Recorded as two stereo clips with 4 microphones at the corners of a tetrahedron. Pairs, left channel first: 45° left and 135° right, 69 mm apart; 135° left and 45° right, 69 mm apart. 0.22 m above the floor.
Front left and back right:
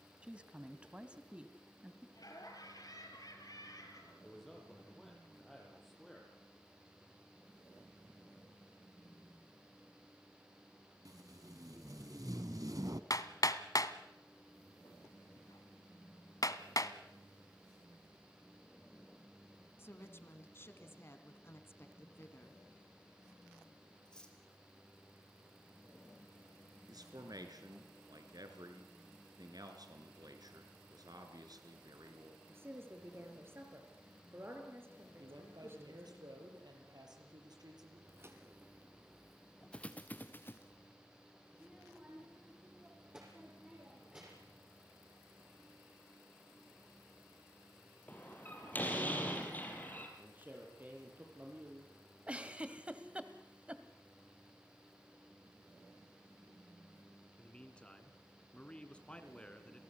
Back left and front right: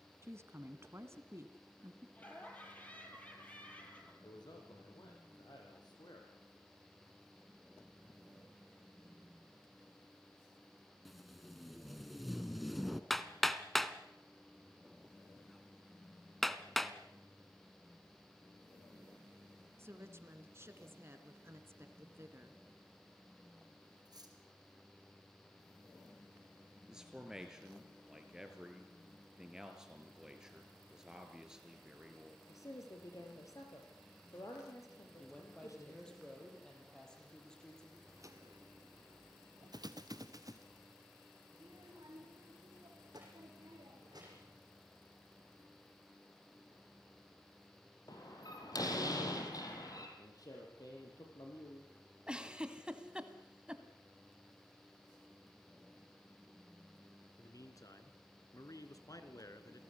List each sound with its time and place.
0.2 s a woman speaking: 65° right, 2 m
2.1 s laughter: 70° left, 5 m
4.2 s a man speaking: 135° left, 7 m
11.1 s tape being pulled: 135° right, 1.2 m
13.1 s hammering: 50° left, 1.0 m
19.8 s a woman speaking: straight ahead, 2.0 m
24.1 s cutlery clinking: 35° right, 4 m
26.9 s a man speaking: 125° right, 3.5 m
32.5 s a woman speaking: 170° left, 4.5 m
35.2 s a man speaking: 145° right, 5.5 m
38.1 s footsteps: 85° right, 1.7 m; by 40.9 s 5° right, 2.5 m
41.5 s a child speaking: 65° right, 5 m
48.1 s a door slam: 110° left, 4 m
50.2 s a man speaking: 160° left, 7 m
52.3 s a giggle: 90° right, 1.4 m
57.4 s a man speaking: 115° left, 2.5 m